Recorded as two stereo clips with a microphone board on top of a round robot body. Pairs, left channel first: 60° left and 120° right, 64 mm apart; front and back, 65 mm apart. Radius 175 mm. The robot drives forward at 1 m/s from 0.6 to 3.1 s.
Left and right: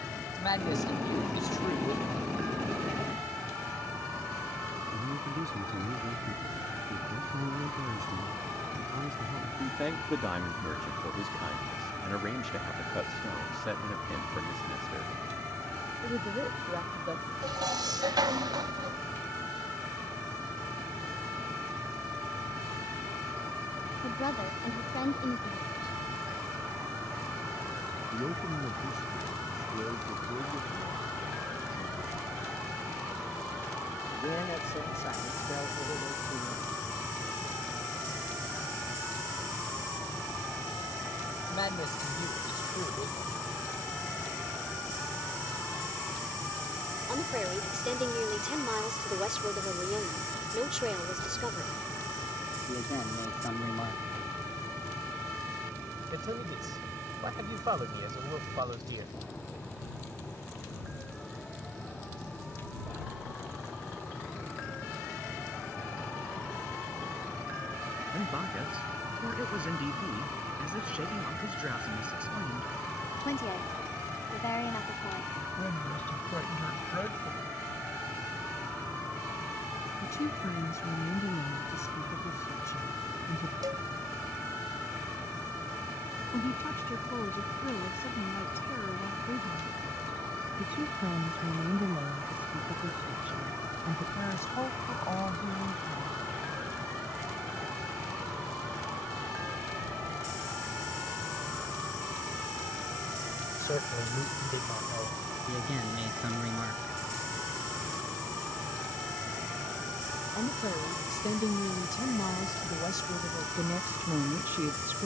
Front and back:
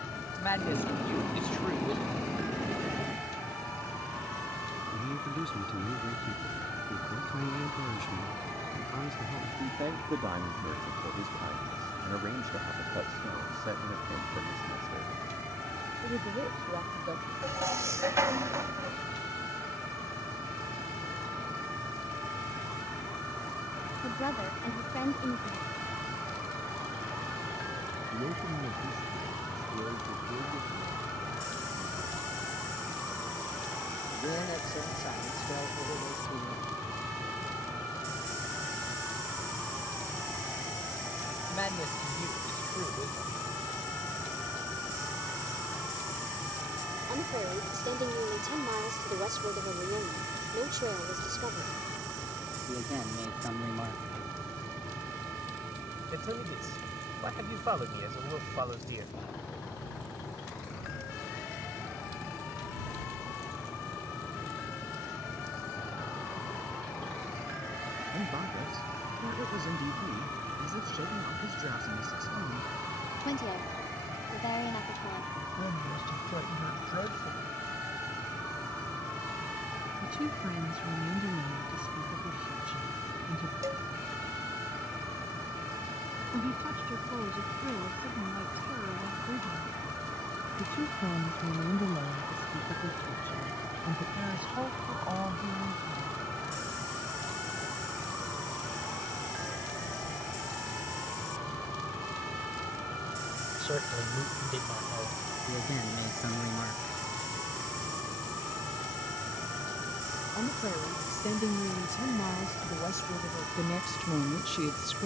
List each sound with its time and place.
0.4 s a man speaking: 50° left; by 2.3 s 100° left
4.9 s a man speaking: 85° right
9.6 s a man speaking: 145° left
16.0 s a woman speaking: 175° left
17.4 s dishes clattering: 135° right
24.0 s a woman speaking: 50° left
28.1 s a man speaking: 160° left
34.1 s a man speaking: 10° left
41.5 s a man speaking: 65° left
47.1 s a woman speaking: 160° left
52.7 s a man speaking: 110° left
56.1 s a man speaking: 140° right
68.1 s a man speaking: 165° left
73.2 s a woman speaking: 15° left
75.6 s a man speaking: 10° right
80.0 s a woman speaking: 105° left
83.6 s a cowbell: 145° right
86.3 s a woman speaking: 115° left
90.6 s a woman speaking: 55° right
94.2 s a woman speaking: 110° left
103.6 s a man speaking: 100° left
105.5 s a man speaking: 45° right
110.3 s a woman speaking: 45° left
113.6 s a woman speaking: 85° right